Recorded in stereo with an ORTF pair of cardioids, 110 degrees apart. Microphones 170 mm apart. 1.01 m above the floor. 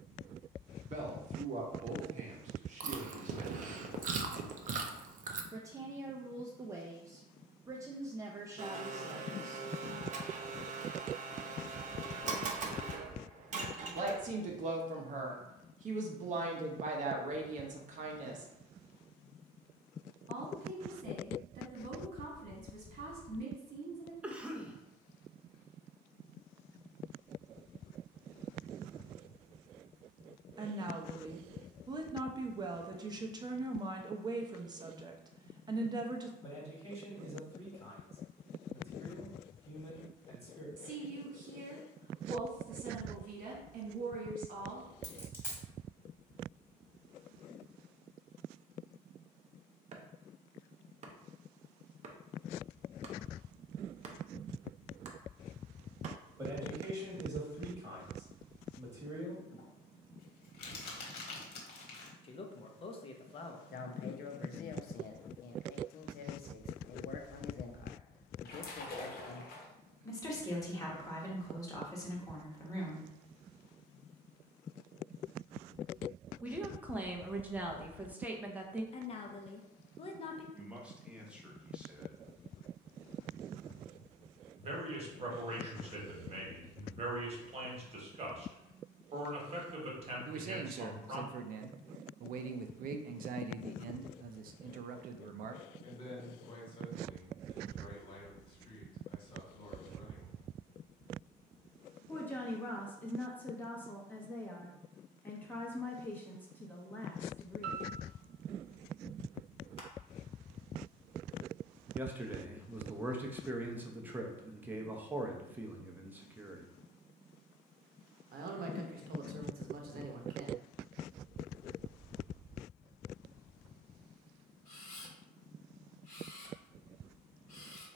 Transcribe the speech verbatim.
Bell threw up both hands to shield himself. Britannia rules the waves. Britons never shall be slaves. Light seemed to glow from her. He was blinded by that radiance of kindness. All the papers say that the vote of confidence was passed mid-scenes and in And now, Louis, will it not be well that you should turn your mind away from the subject and endeavor to... But education is of three kinds: material, human, and spiritual. See you here, Wolf the son of Ovida, and warriors all? But education is of three kinds: material. If you look more closely at the flower. Don Pedro Brazil said in eighteen seventy-six a work on his empire. This Mister Skeelty had a private enclosed office in a corner of the room. We do not claim originality for the statement that the... And now, Lily, will it not be... You must answer, he said. Various preparations had been made, various plans discussed, for an effective attempt to... We were saying, sir, said Ferdinand, awaiting with great anxiety the end of this interrupted remark. And then, quite suddenly, in the bright light of the street, I saw Flores running. Poor Johnny Ross is not so docile as they are, and tries my patience to the last degree. Yesterday was the worst experience of the trip and gave a horrid feeling of insecurity. I honor my country's public servants as much as anyone can.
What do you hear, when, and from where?
0.9 s a man speaking: 45° right, 1.0 m
2.8 s chewing: 55° right, 0.5 m
5.5 s a woman speaking: 20° right, 0.5 m
8.6 s a blender: 45° right, 0.7 m
13.9 s a woman speaking: 50° right, 0.8 m
20.3 s a woman speaking: 65° right, 1.2 m
24.2 s a cough: 5° right, 0.6 m
30.6 s a woman speaking: 25° right, 0.6 m
36.4 s a man speaking: 25° left, 1.6 m
40.8 s a woman speaking: 55° right, 1.5 m
45.0 s a dropped coin: 15° left, 1.4 m
49.9 s chopping: 45° right, 0.6 m
56.4 s a man speaking: 20° right, 1.2 m
59.5 s crumpling: 65° left, 1.2 m
62.2 s a man speaking: 35° left, 0.7 m
63.7 s a man speaking: 65° left, 0.7 m
68.5 s a splash: 65° left, 1.0 m
70.0 s a woman speaking: 20° left, 1.3 m
76.4 s a woman speaking: 10° right, 0.6 m
78.9 s a woman speaking: 35° left, 0.7 m
80.5 s a man speaking: 5° right, 0.9 m
84.6 s a man speaking: 40° right, 1.3 m
90.2 s a man speaking: 60° right, 0.5 m
95.8 s a man speaking: 30° left, 1.5 m
102.1 s a woman speaking: 10° left, 0.8 m
107.6 s a piano: 60° right, 0.6 m
109.8 s crushing: 35° left, 0.8 m
112.0 s a man speaking: 10° right, 0.7 m
118.3 s a man speaking: 65° right, 0.9 m
124.7 s a camera shutter: 45° left, 1.3 m